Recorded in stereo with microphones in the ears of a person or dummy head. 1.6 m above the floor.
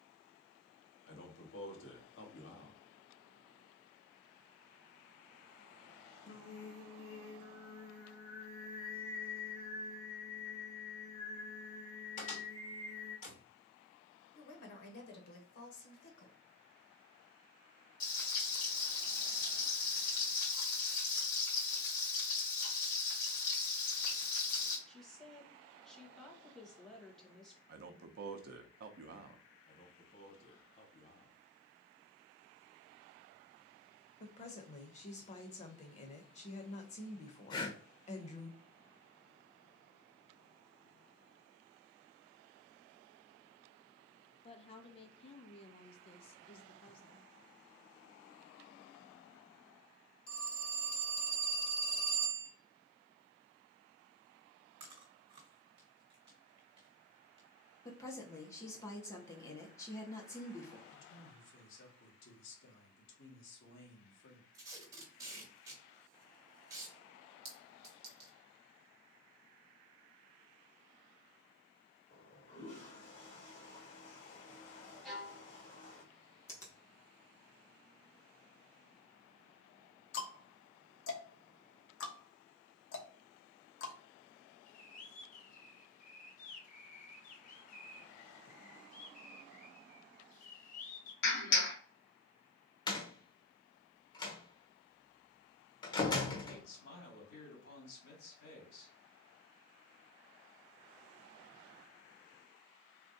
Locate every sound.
1.1 s a man speaking: 75° left (ahead or behind), 1.6 m
6.3 s singing: 80° left, 1.0 m
12.2 s a cupboard door: 45° left (ahead or behind), 2.5 m
14.3 s a woman speaking: 55° left (ahead or behind), 1.1 m
18.0 s frying: 50° left (ahead or behind), 2.5 m
24.9 s a woman speaking: 5° left (ahead or behind), 1.4 m
27.7 s a man speaking: 60° right (ahead or behind), 0.6 m
29.6 s a man speaking: 35° left (ahead or behind), 1.3 m
34.2 s a woman speaking: 35° left (ahead or behind), 0.8 m
37.5 s breathing: 25° left (ahead or behind), 0.7 m
44.4 s a woman speaking: 35° left (ahead or behind), 0.7 m
50.3 s a phone ringing: 30° left (ahead or behind), 1.8 m
54.8 s chewing: 30° right (ahead or behind), 1.0 m
57.9 s a woman speaking: 15° left (ahead or behind), 1.3 m
60.9 s a man speaking: 70° left (ahead or behind), 2.0 m
64.5 s tape being pulled: 20° right (ahead or behind), 2.0 m
67.5 s a clink: 35° right (ahead or behind), 1.7 m
72.1 s a toilet flushing: 40° left (ahead or behind), 2.5 m
75.0 s a violin: centre (ahead or behind), 1.9 m
76.5 s a finger snap: 15° left (ahead or behind), 1.4 m
80.1 s ticking: 80° left, 1.2 m
84.7 s a bird: 50° left (ahead or behind), 1.0 m
91.2 s a clap: 70° left (ahead or behind), 1.8 m
92.9 s a door slam: 25° left (ahead or behind), 0.7 m
96.5 s a man speaking: 65° left (ahead or behind), 2.5 m